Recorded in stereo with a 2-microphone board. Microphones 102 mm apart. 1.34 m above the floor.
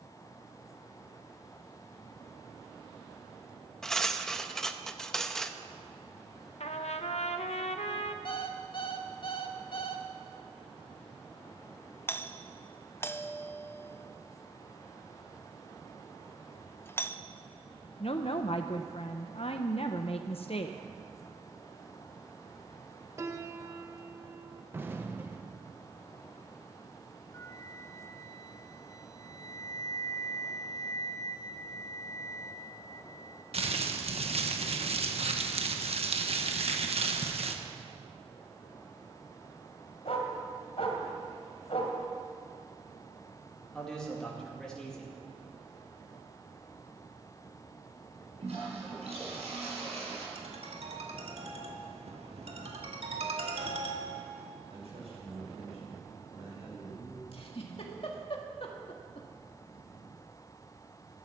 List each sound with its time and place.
3.8 s cutlery clinking: 5° left (ahead or behind), 0.7 m
6.6 s a trumpet: 75° left (ahead or behind), 0.9 m
8.2 s an alarm clock: 55° left (ahead or behind), 1.3 m
12.1 s a doorbell: 20° left (ahead or behind), 0.6 m
18.0 s a woman speaking: 60° left (ahead or behind), 0.6 m
23.2 s a piano: 30° right (ahead or behind), 0.8 m
24.7 s an explosion: 20° right (ahead or behind), 1.1 m
27.3 s a flute: 30° left (ahead or behind), 0.7 m
33.5 s crumpling: 65° right (ahead or behind), 1.2 m
40.0 s a dog barking: 60° left (ahead or behind), 3 m
43.7 s a man speaking: 5° left (ahead or behind), 2.5 m
48.4 s a toilet flushing: 75° right (ahead or behind), 6 m
50.4 s a ringtone: 70° right (ahead or behind), 1.8 m
54.7 s a man speaking: 70° right (ahead or behind), 6.5 m
57.3 s a giggle: 60° left (ahead or behind), 1.8 m